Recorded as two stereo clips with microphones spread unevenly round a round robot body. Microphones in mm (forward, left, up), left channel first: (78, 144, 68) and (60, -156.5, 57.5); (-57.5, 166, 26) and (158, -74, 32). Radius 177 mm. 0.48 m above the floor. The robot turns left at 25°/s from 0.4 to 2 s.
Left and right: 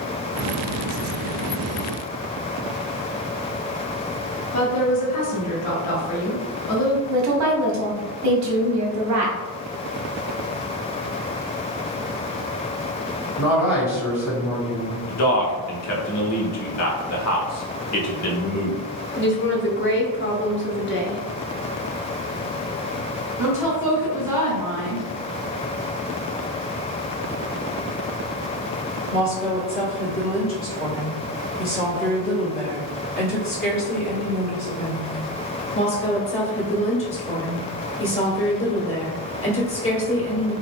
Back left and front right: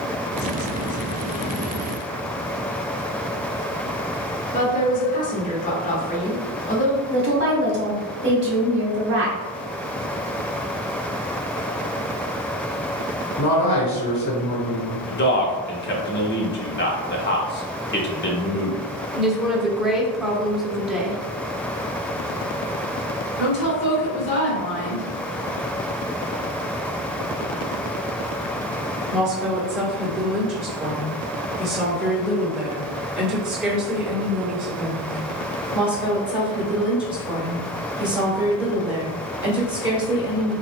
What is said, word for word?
But there was a passenger dropped off for you. Although little by little, they drew near the rack. Not I, sir, said Morgan. The dog had kept in the lean-to back of the house. It had been removed. It is one of the grave problems of the day. Don't tell folk it was I, mind. Moscow itself had little interest for him. He saw very little there, and took scarcely any notice of anything. Moscow itself had little interest for him. He saw very little there, and took scarcely any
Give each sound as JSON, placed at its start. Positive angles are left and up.
{"t": 4.5, "sound": "a woman speaking", "azimuth_deg": 70, "distance_m": 1.3}
{"t": 7.1, "sound": "a woman speaking", "azimuth_deg": -100, "distance_m": 1.2}
{"t": 13.4, "sound": "a man speaking", "azimuth_deg": 100, "distance_m": 1.6}
{"t": 15.1, "sound": "a man speaking", "azimuth_deg": 85, "distance_m": 1.1}
{"t": 19.2, "sound": "a woman speaking", "azimuth_deg": 40, "distance_m": 1.0}
{"t": 23.4, "sound": "a woman speaking", "azimuth_deg": -175, "distance_m": 1.5}
{"t": 29.1, "sound": "a woman speaking", "azimuth_deg": 40, "distance_m": 1.4}
{"t": 35.7, "sound": "a woman speaking", "azimuth_deg": 35, "distance_m": 1.6}